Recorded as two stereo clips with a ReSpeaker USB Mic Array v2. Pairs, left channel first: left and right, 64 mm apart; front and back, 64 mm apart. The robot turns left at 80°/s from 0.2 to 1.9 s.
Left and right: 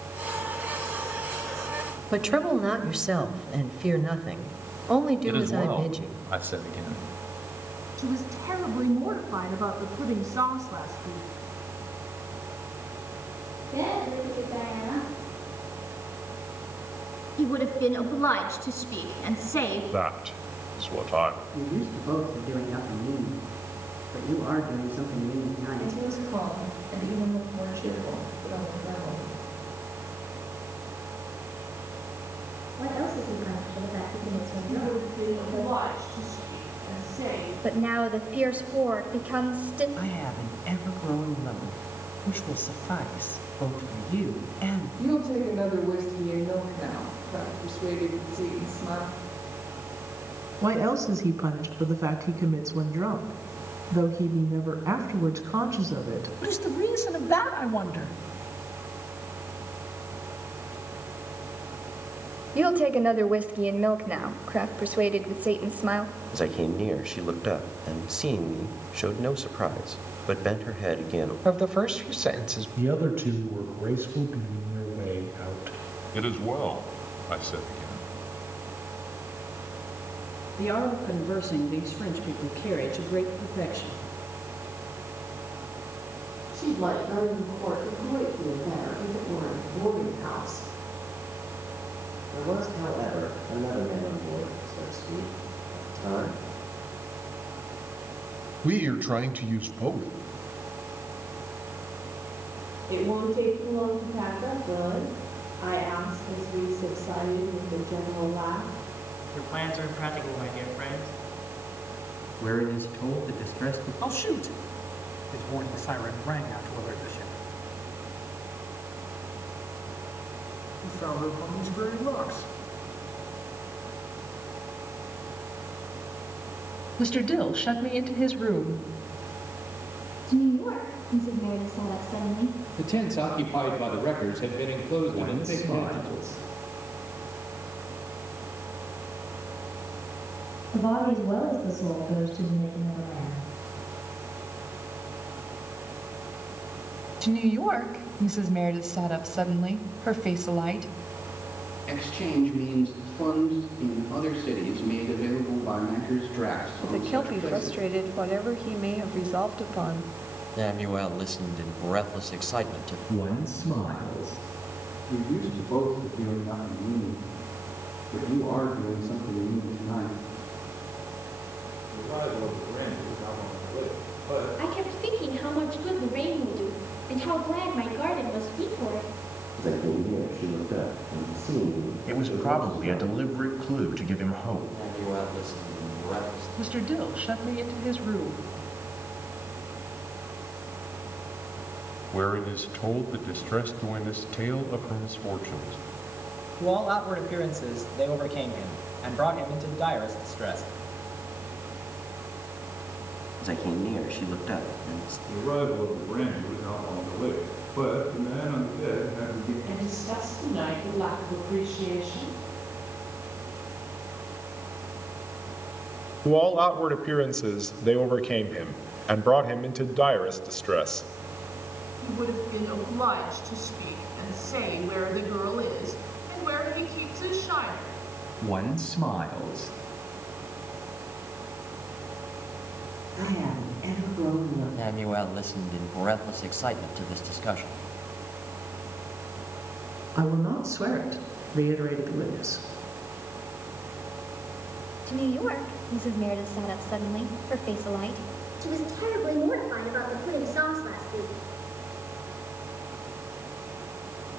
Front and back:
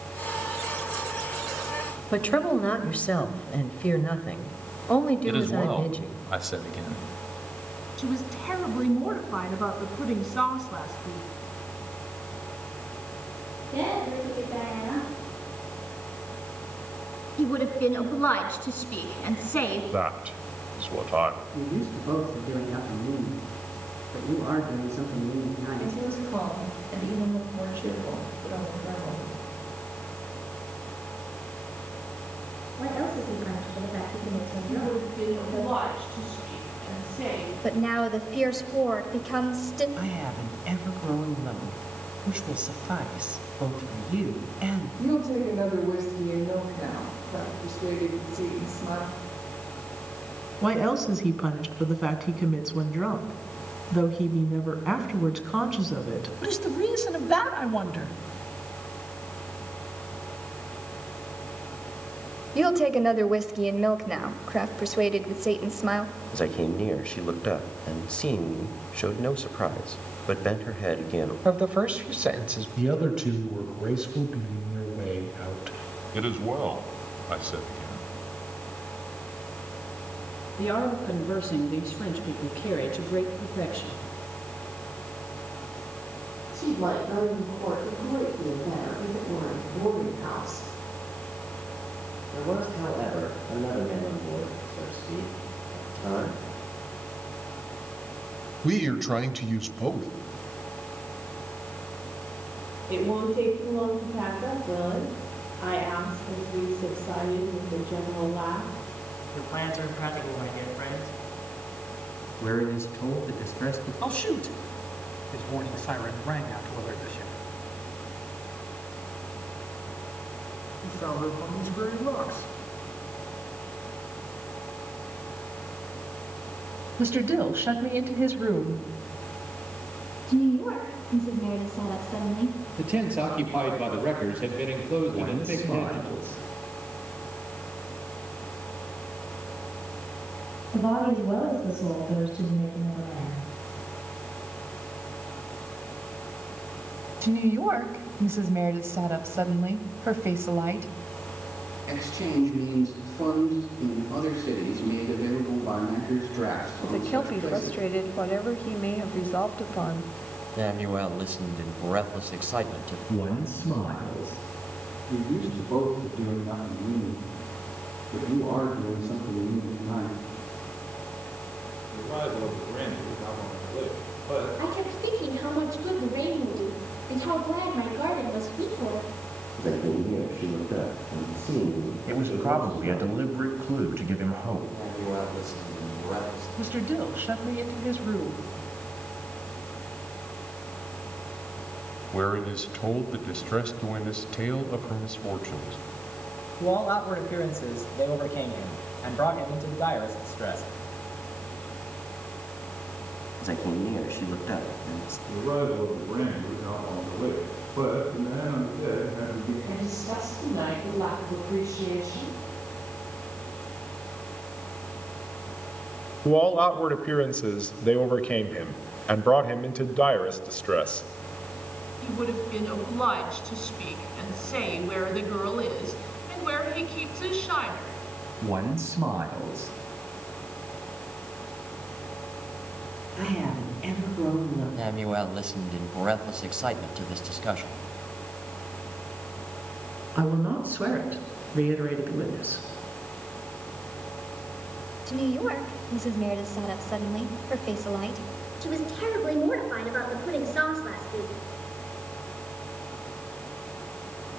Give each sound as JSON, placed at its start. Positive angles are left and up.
{"t": 2.1, "sound": "a woman speaking", "azimuth_deg": -25, "distance_m": 1.3}
{"t": 5.3, "sound": "a man speaking", "azimuth_deg": -95, "distance_m": 1.4}
{"t": 8.0, "sound": "a woman speaking", "azimuth_deg": -90, "distance_m": 2.5}
{"t": 13.7, "sound": "a woman speaking", "azimuth_deg": -130, "distance_m": 7.5}
{"t": 17.4, "sound": "a woman speaking", "azimuth_deg": 60, "distance_m": 4.0}
{"t": 19.9, "sound": "a man speaking", "azimuth_deg": -155, "distance_m": 1.0}
{"t": 21.5, "sound": "a man speaking", "azimuth_deg": -145, "distance_m": 4.0}
{"t": 25.8, "sound": "a woman speaking", "azimuth_deg": -130, "distance_m": 7.5}
{"t": 32.8, "sound": "a woman speaking", "azimuth_deg": -120, "distance_m": 4.0}
{"t": 34.7, "sound": "a woman speaking", "azimuth_deg": -120, "distance_m": 8.5}
{"t": 37.6, "sound": "a woman speaking", "azimuth_deg": -90, "distance_m": 1.3}
{"t": 40.0, "sound": "a woman speaking", "azimuth_deg": 120, "distance_m": 1.8}
{"t": 45.0, "sound": "a woman speaking", "azimuth_deg": -170, "distance_m": 9.5}
{"t": 50.6, "sound": "a woman speaking", "azimuth_deg": -95, "distance_m": 2.0}
{"t": 56.4, "sound": "a woman speaking", "azimuth_deg": 75, "distance_m": 1.6}
{"t": 62.5, "sound": "a woman speaking", "azimuth_deg": -100, "distance_m": 1.1}
{"t": 66.3, "sound": "a man speaking", "azimuth_deg": -30, "distance_m": 1.0}
{"t": 71.5, "sound": "a man speaking", "azimuth_deg": -150, "distance_m": 1.2}
{"t": 72.8, "sound": "a man speaking", "azimuth_deg": -110, "distance_m": 1.9}
{"t": 76.1, "sound": "a man speaking", "azimuth_deg": 135, "distance_m": 1.4}
{"t": 80.6, "sound": "a woman speaking", "azimuth_deg": 70, "distance_m": 3.0}
{"t": 86.5, "sound": "a woman speaking", "azimuth_deg": -170, "distance_m": 8.5}
{"t": 92.3, "sound": "a man speaking", "azimuth_deg": -120, "distance_m": 5.5}
{"t": 98.6, "sound": "a man speaking", "azimuth_deg": -90, "distance_m": 1.2}
{"t": 102.9, "sound": "a woman speaking", "azimuth_deg": -125, "distance_m": 8.0}
{"t": 109.3, "sound": "a man speaking", "azimuth_deg": 25, "distance_m": 2.5}
{"t": 112.4, "sound": "a man speaking", "azimuth_deg": 40, "distance_m": 4.0}
{"t": 114.0, "sound": "a man speaking", "azimuth_deg": 60, "distance_m": 2.5}
{"t": 120.8, "sound": "a man speaking", "azimuth_deg": 55, "distance_m": 4.0}
{"t": 127.0, "sound": "a woman speaking", "azimuth_deg": 155, "distance_m": 1.8}
{"t": 130.3, "sound": "a woman speaking", "azimuth_deg": 85, "distance_m": 2.5}
{"t": 132.8, "sound": "a man speaking", "azimuth_deg": 115, "distance_m": 6.5}
{"t": 135.1, "sound": "a man speaking", "azimuth_deg": -130, "distance_m": 5.5}
{"t": 140.7, "sound": "a woman speaking", "azimuth_deg": 110, "distance_m": 7.0}
{"t": 147.2, "sound": "a woman speaking", "azimuth_deg": -170, "distance_m": 1.3}
{"t": 151.9, "sound": "a man speaking", "azimuth_deg": 155, "distance_m": 7.5}
{"t": 156.8, "sound": "a woman speaking", "azimuth_deg": -35, "distance_m": 1.1}
{"t": 160.6, "sound": "a man speaking", "azimuth_deg": 165, "distance_m": 1.2}
{"t": 163.1, "sound": "a man speaking", "azimuth_deg": 45, "distance_m": 4.0}
{"t": 165.1, "sound": "a man speaking", "azimuth_deg": 125, "distance_m": 8.0}
{"t": 171.9, "sound": "a man speaking", "azimuth_deg": -120, "distance_m": 7.0}
{"t": 174.6, "sound": "a woman speaking", "azimuth_deg": 160, "distance_m": 7.5}
{"t": 179.6, "sound": "a man speaking", "azimuth_deg": -135, "distance_m": 4.5}
{"t": 182.1, "sound": "a man speaking", "azimuth_deg": 180, "distance_m": 2.0}
{"t": 184.7, "sound": "a man speaking", "azimuth_deg": 165, "distance_m": 8.5}
{"t": 186.6, "sound": "a woman speaking", "azimuth_deg": -145, "distance_m": 1.8}
{"t": 192.1, "sound": "a man speaking", "azimuth_deg": 60, "distance_m": 1.7}
{"t": 196.6, "sound": "a man speaking", "azimuth_deg": 5, "distance_m": 1.7}
{"t": 203.4, "sound": "a man speaking", "azimuth_deg": 35, "distance_m": 2.5}
{"t": 205.3, "sound": "a man speaking", "azimuth_deg": 165, "distance_m": 3.5}
{"t": 209.7, "sound": "a woman speaking", "azimuth_deg": -165, "distance_m": 8.0}
{"t": 216.2, "sound": "a man speaking", "azimuth_deg": 25, "distance_m": 1.0}
{"t": 222.0, "sound": "a woman speaking", "azimuth_deg": -80, "distance_m": 3.5}
{"t": 228.4, "sound": "a man speaking", "azimuth_deg": 160, "distance_m": 1.7}
{"t": 233.2, "sound": "a woman speaking", "azimuth_deg": -110, "distance_m": 7.5}
{"t": 234.8, "sound": "a man speaking", "azimuth_deg": 115, "distance_m": 1.3}
{"t": 240.2, "sound": "a woman speaking", "azimuth_deg": -125, "distance_m": 4.0}
{"t": 245.1, "sound": "a woman speaking", "azimuth_deg": 95, "distance_m": 1.6}
{"t": 248.6, "sound": "a woman speaking", "azimuth_deg": -90, "distance_m": 4.5}